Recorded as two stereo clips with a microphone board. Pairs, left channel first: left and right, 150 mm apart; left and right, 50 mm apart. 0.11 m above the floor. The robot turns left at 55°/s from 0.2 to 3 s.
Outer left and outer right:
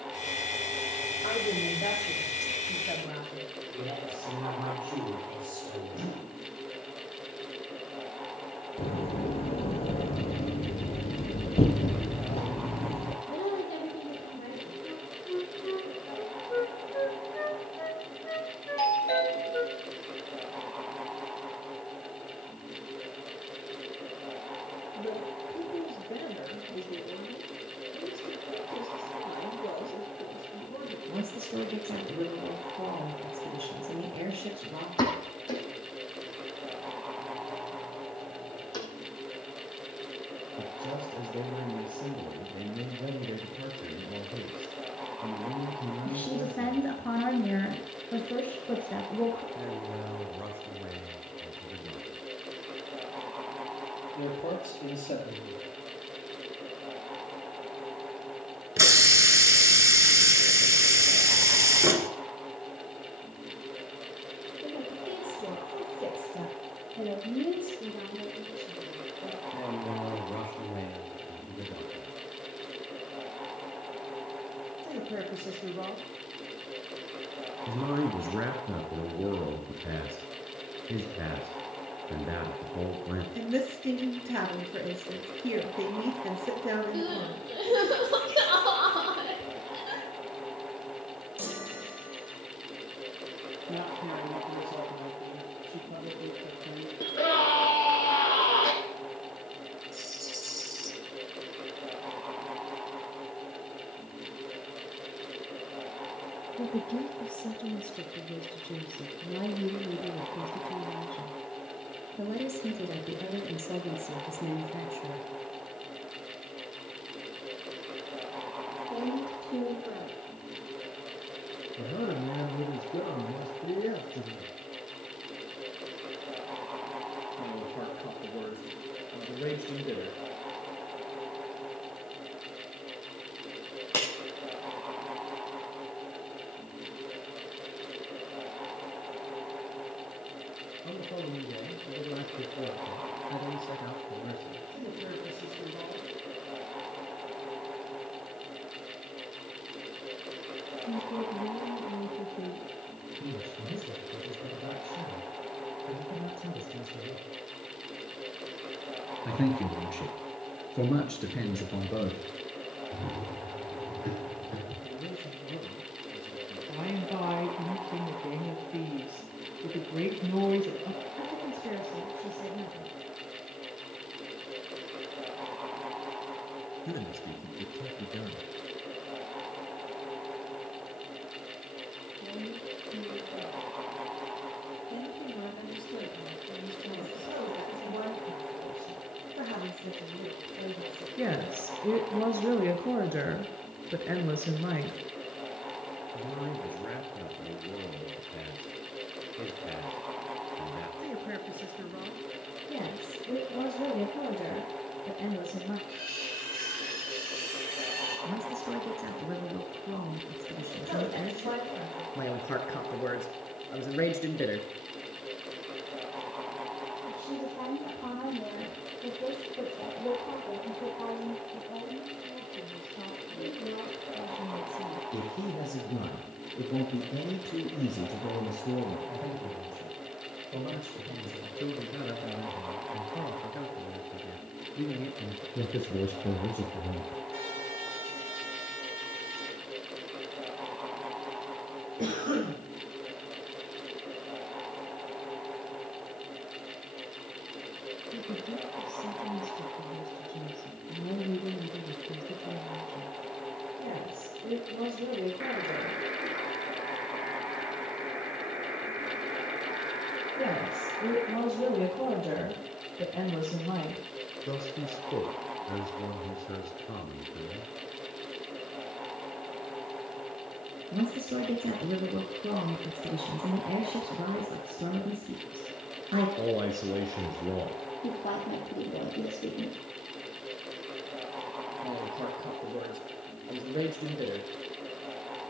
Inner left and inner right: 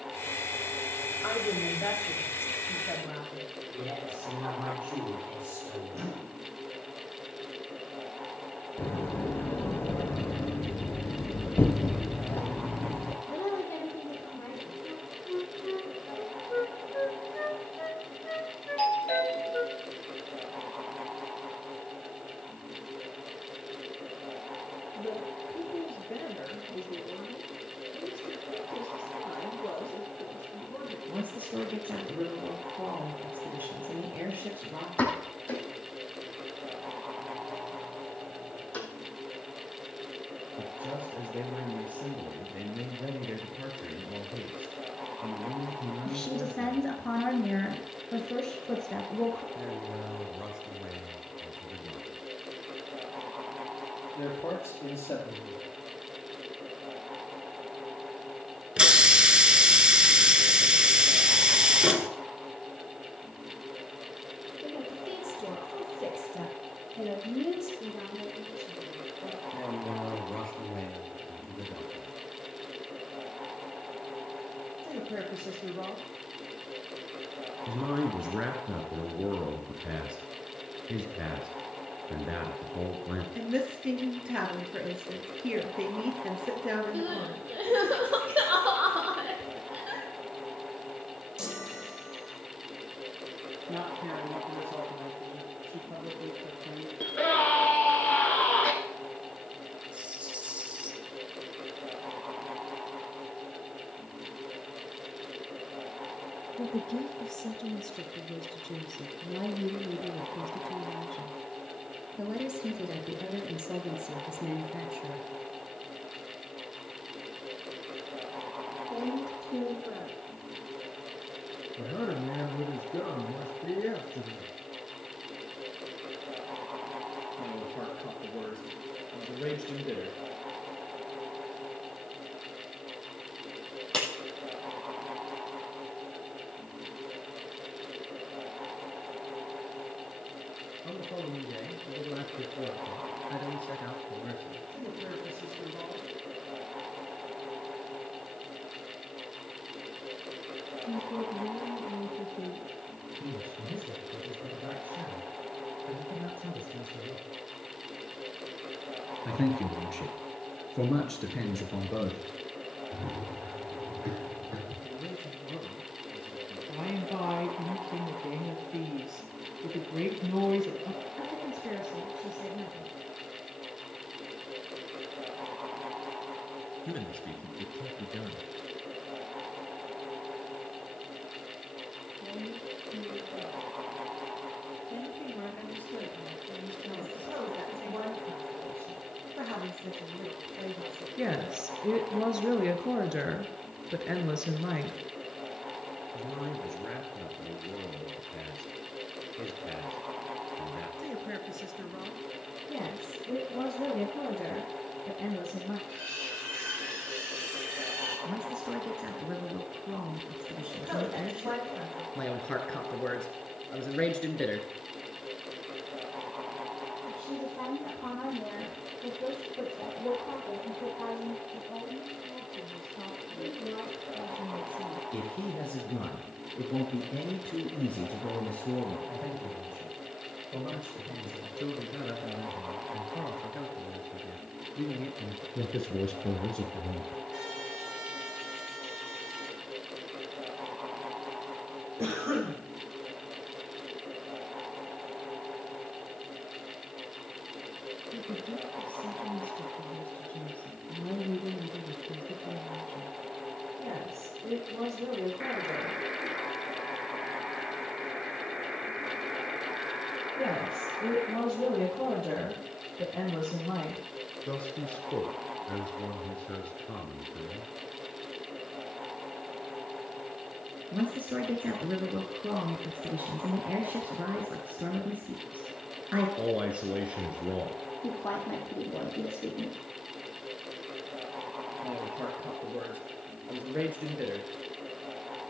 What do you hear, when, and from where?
1.2 s a woman speaking: 80° left, 5.5 m; by 3.4 s 15° right, 5.5 m
3.7 s a woman speaking: 35° right (ahead or behind), 7.5 m
5.9 s a microwave: 70° right (ahead or behind), 4 m
8.8 s a door slam: 45° left (ahead or behind), 1.2 m
13.3 s a woman speaking: 55° left (ahead or behind), 4 m
14.8 s a flute: 15° left (ahead or behind), 1.1 m
18.8 s a doorbell: 25° left (ahead or behind), 3.5 m
24.9 s a woman speaking: 20° left (ahead or behind), 2.5 m
31.1 s a woman speaking: 40° right (ahead or behind), 3 m
35.0 s a pop: 30° left (ahead or behind), 2.5 m
40.6 s a man speaking: 30° right (ahead or behind), 2.5 m
46.0 s a woman speaking: 10° left (ahead or behind), 2.0 m
49.5 s a man speaking: 15° right (ahead or behind), 1.4 m
54.1 s a man speaking: 55° left (ahead or behind), 2.5 m
58.8 s a hiss: 20° right (ahead or behind), 0.7 m
64.6 s a woman speaking: 10° right (ahead or behind), 3 m
67.8 s a woman speaking: 30° right (ahead or behind), 4.5 m
69.5 s a man speaking: 10° left (ahead or behind), 2.5 m
74.8 s a man speaking: 20° right (ahead or behind), 3 m
77.7 s a man speaking: 15° right (ahead or behind), 1.2 m
83.3 s a woman speaking: 20° right (ahead or behind), 1.9 m
86.9 s crying: 30° right (ahead or behind), 1.8 m
91.4 s a chime: 15° right (ahead or behind), 1.2 m
93.7 s a man speaking: 70° right (ahead or behind), 5 m
97.0 s a scream: 25° left (ahead or behind), 1.8 m
99.9 s a rattle: 25° right (ahead or behind), 1.0 m
106.6 s a woman speaking: 10° left (ahead or behind), 1.2 m
112.2 s a woman speaking: 15° right (ahead or behind), 1.6 m
118.9 s a woman speaking: 5° right (ahead or behind), 6 m
121.8 s a man speaking: 35° left (ahead or behind), 1.6 m
127.4 s a man speaking: 15° left (ahead or behind), 1.9 m
133.9 s a clap: 15° left (ahead or behind), 2.5 m
140.8 s a man speaking: 30° left (ahead or behind), 1.7 m
144.7 s a man speaking: 45° right (ahead or behind), 4.5 m
150.8 s a woman speaking: 50° left (ahead or behind), 1.8 m
153.2 s a man speaking: 40° right (ahead or behind), 2 m
159.2 s a man speaking: 5° left (ahead or behind), 1.8 m
162.9 s running footsteps: 85° right, 4.5 m; by 164.7 s 60° right (ahead or behind), 6 m
164.8 s a man speaking: 45° left (ahead or behind), 2.5 m
166.7 s a woman speaking: 10° right (ahead or behind), 2 m
171.2 s a woman speaking: 15° right (ahead or behind), 1.5 m
176.8 s a man speaking: 20° left (ahead or behind), 1.1 m
182.2 s a woman speaking: 70° right (ahead or behind), 6.5 m
184.9 s a woman speaking: 30° left (ahead or behind), 2 m
186.9 s a woman speaking: 65° right (ahead or behind), 3.5 m
191.2 s a woman speaking: 15° right (ahead or behind), 1.4 m
196.1 s a man speaking: 10° left (ahead or behind), 1.6 m
201.0 s a man speaking: 10° right (ahead or behind), 1.2 m
202.7 s a woman speaking: 5° left (ahead or behind), 2 m
205.9 s cutlery clinking: 65° right (ahead or behind), 6 m
208.2 s a woman speaking: 20° right (ahead or behind), 1.4 m
210.6 s a woman speaking: 55° right (ahead or behind), 6.5 m
212.2 s a man speaking: 20° left (ahead or behind), 1.4 m
217.1 s a woman speaking: 10° right (ahead or behind), 3.5 m
221.5 s a woman speaking: 5° left (ahead or behind), 2.5 m
223.3 s a woman speaking: 40° left (ahead or behind), 2 m
225.1 s a man speaking: 25° left (ahead or behind), 1.9 m
229.1 s a man speaking: 25° right (ahead or behind), 7 m
231.6 s a man speaking: 10° left (ahead or behind), 1.5 m
235.6 s a man speaking: 15° left (ahead or behind), 1.1 m
237.3 s a trumpet: 15° right (ahead or behind), 4 m
242.0 s a cough: 65° right (ahead or behind), 4.5 m
248.1 s a woman speaking: 30° left (ahead or behind), 1.9 m
253.8 s a woman speaking: 75° right (ahead or behind), 4.5 m
255.4 s a buzzer: 10° right (ahead or behind), 1.4 m
260.4 s a woman speaking: 5° right (ahead or behind), 3.5 m
264.5 s a man speaking: 25° left (ahead or behind), 1.1 m
270.9 s a woman speaking: 40° right (ahead or behind), 1.5 m
276.4 s a man speaking: 25° right (ahead or behind), 1.1 m
278.0 s a woman speaking: 55° left (ahead or behind), 4 m
281.8 s a man speaking: 30° right (ahead or behind), 1.8 m